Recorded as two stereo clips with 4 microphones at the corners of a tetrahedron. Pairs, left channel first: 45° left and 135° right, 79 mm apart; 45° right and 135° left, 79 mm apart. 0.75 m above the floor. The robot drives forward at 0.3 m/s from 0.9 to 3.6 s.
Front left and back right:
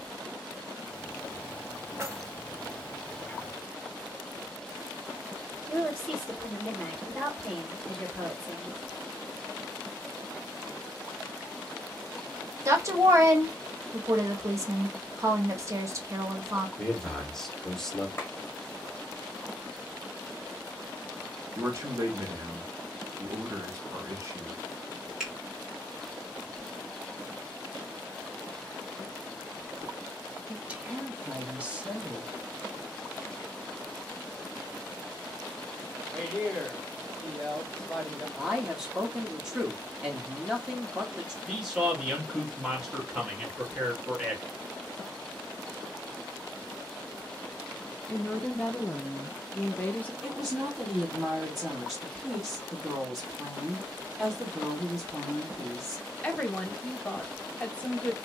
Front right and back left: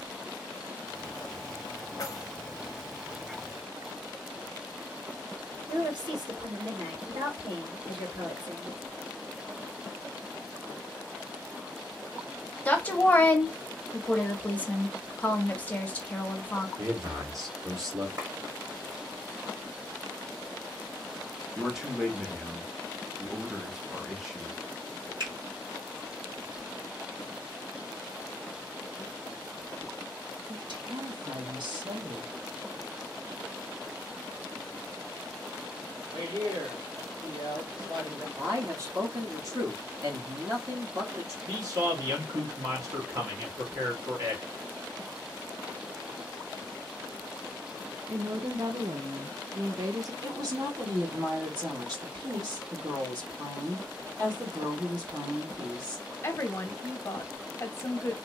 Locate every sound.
2.0 s keys jangling: 80° right, 0.8 m; by 2.3 s 90° right, 0.8 m
5.7 s a woman speaking: 140° left, 2 m
12.7 s a woman speaking: 105° right, 0.8 m
16.8 s a man speaking: 125° left, 1.5 m
18.2 s a clap: 105° left, 1.5 m
21.6 s a man speaking: 145° right, 1.0 m
25.2 s a finger snap: 140° left, 2 m
30.5 s a woman speaking: 150° left, 1.2 m
36.1 s a man speaking: 130° left, 2 m
38.4 s a man speaking: 145° left, 1.2 m
41.5 s a man speaking: 145° left, 1.5 m
48.1 s a woman speaking: 110° left, 0.7 m
50.2 s a woman speaking: 140° left, 1.8 m
56.2 s a woman speaking: 20° right, 0.7 m